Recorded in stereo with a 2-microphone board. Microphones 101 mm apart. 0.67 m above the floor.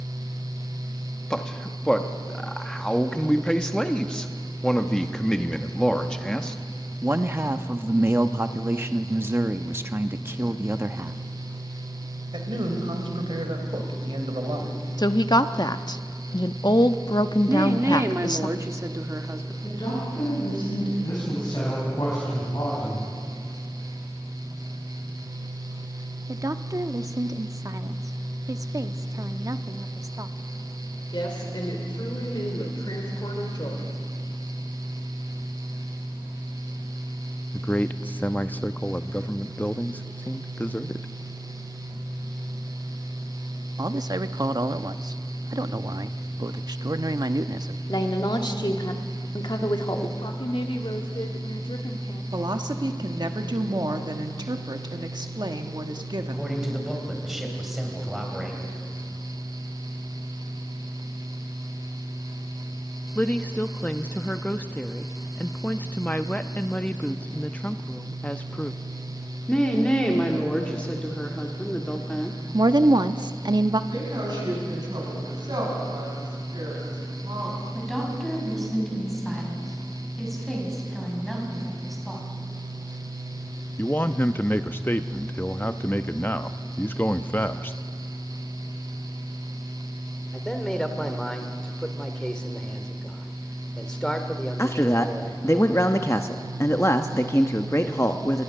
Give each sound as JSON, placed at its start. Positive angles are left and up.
{"t": 1.3, "sound": "a man speaking", "side_deg": 10, "distance_m": 1.0}
{"t": 7.0, "sound": "a man speaking", "side_deg": -25, "distance_m": 0.8}
{"t": 12.3, "sound": "a man speaking", "side_deg": -55, "distance_m": 3.0}
{"t": 15.0, "sound": "a woman speaking", "side_deg": 45, "distance_m": 0.7}
{"t": 17.5, "sound": "a woman speaking", "side_deg": -30, "distance_m": 1.0}
{"t": 19.6, "sound": "a woman speaking", "side_deg": 50, "distance_m": 9.0}
{"t": 21.0, "sound": "a man speaking", "side_deg": 40, "distance_m": 4.0}
{"t": 26.3, "sound": "a woman speaking", "side_deg": -35, "distance_m": 0.8}
{"t": 31.1, "sound": "a woman speaking", "side_deg": 45, "distance_m": 3.0}
{"t": 37.5, "sound": "a man speaking", "side_deg": 20, "distance_m": 0.5}
{"t": 43.8, "sound": "a man speaking", "side_deg": -40, "distance_m": 0.6}
{"t": 47.9, "sound": "a woman speaking", "side_deg": 45, "distance_m": 1.7}
{"t": 50.2, "sound": "a woman speaking", "side_deg": 60, "distance_m": 1.3}
{"t": 52.3, "sound": "a woman speaking", "side_deg": -45, "distance_m": 1.4}
{"t": 56.3, "sound": "a man speaking", "side_deg": -5, "distance_m": 3.5}
{"t": 63.1, "sound": "a woman speaking", "side_deg": 15, "distance_m": 0.6}
{"t": 69.5, "sound": "a woman speaking", "side_deg": 10, "distance_m": 1.6}
{"t": 72.5, "sound": "a woman speaking", "side_deg": -45, "distance_m": 0.6}
{"t": 73.9, "sound": "a woman speaking", "side_deg": -45, "distance_m": 6.0}
{"t": 77.7, "sound": "a woman speaking", "side_deg": 0, "distance_m": 5.5}
{"t": 83.8, "sound": "a man speaking", "side_deg": 20, "distance_m": 0.5}
{"t": 90.3, "sound": "a man speaking", "side_deg": 10, "distance_m": 1.8}
{"t": 94.6, "sound": "a man speaking", "side_deg": 30, "distance_m": 0.7}